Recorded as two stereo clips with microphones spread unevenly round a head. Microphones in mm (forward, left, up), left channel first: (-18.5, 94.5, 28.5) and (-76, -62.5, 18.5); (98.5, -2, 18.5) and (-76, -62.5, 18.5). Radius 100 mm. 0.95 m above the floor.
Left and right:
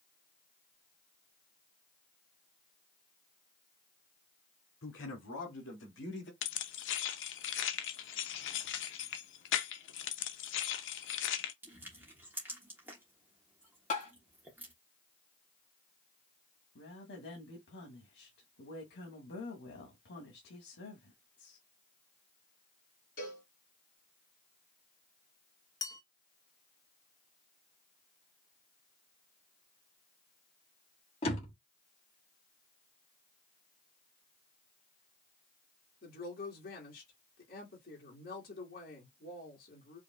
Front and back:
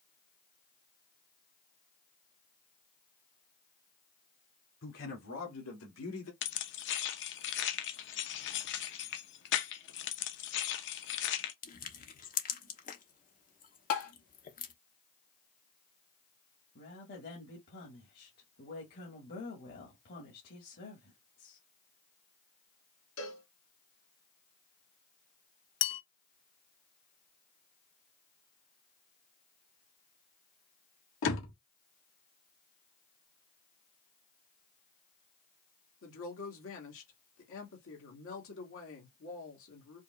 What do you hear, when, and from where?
4.8 s a man speaking: 50° left, 2.5 m; by 6.3 s 35° left, 1.8 m
6.4 s keys jangling: 50° left, 0.7 m
11.6 s crushing: 30° right, 1.0 m
13.9 s tapping: 10° left, 2 m
16.8 s a woman speaking: 55° left, 1.6 m
23.2 s a cowbell: 20° left, 2.5 m
25.8 s a bell: 5° right, 0.5 m
31.2 s a door slam: 5° left, 1.6 m
36.0 s a woman speaking: 25° left, 2 m